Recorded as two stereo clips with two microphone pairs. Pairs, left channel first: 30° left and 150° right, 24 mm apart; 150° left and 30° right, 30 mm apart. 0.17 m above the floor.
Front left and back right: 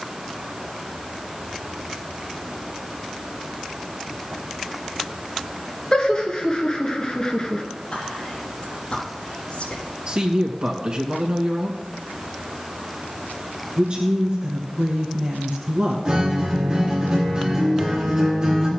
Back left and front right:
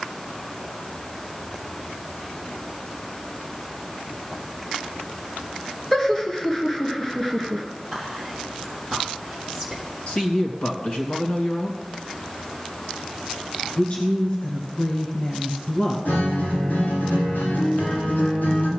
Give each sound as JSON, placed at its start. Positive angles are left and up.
{"t": 5.9, "sound": "laughter", "azimuth_deg": 75, "distance_m": 2.5}
{"t": 7.9, "sound": "whispering", "azimuth_deg": 70, "distance_m": 5.0}
{"t": 10.1, "sound": "a woman speaking", "azimuth_deg": -170, "distance_m": 2.5}
{"t": 13.8, "sound": "a woman speaking", "azimuth_deg": 180, "distance_m": 1.9}
{"t": 16.1, "sound": "a guitar", "azimuth_deg": 150, "distance_m": 5.5}